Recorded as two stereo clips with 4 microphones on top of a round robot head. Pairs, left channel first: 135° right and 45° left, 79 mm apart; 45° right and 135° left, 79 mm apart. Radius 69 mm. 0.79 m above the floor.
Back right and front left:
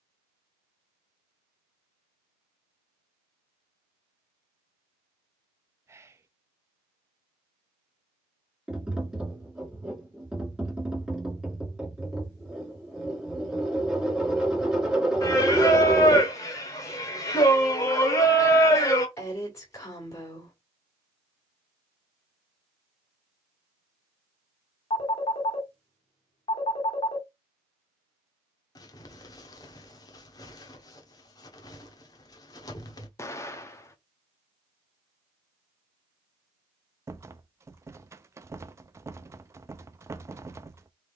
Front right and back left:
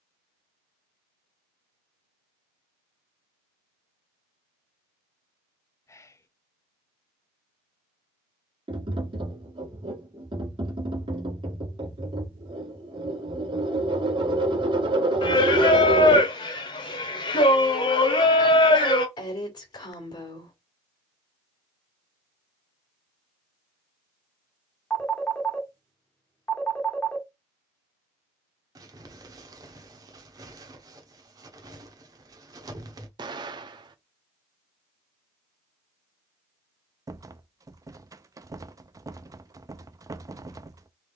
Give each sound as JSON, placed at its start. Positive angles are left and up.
{"t": 5.9, "sound": "whispering", "azimuth_deg": 0, "distance_m": 0.6}
{"t": 8.7, "sound": "tapping", "azimuth_deg": 125, "distance_m": 1.6}
{"t": 15.2, "sound": "singing", "azimuth_deg": -80, "distance_m": 1.0}
{"t": 19.2, "sound": "a woman speaking", "azimuth_deg": -75, "distance_m": 2.0}
{"t": 24.9, "sound": "a phone ringing", "azimuth_deg": -120, "distance_m": 1.5}
{"t": 28.8, "sound": "crumpling", "azimuth_deg": 180, "distance_m": 0.9}
{"t": 33.2, "sound": "an explosion", "azimuth_deg": 170, "distance_m": 0.7}
{"t": 37.1, "sound": "a rattle", "azimuth_deg": 95, "distance_m": 0.5}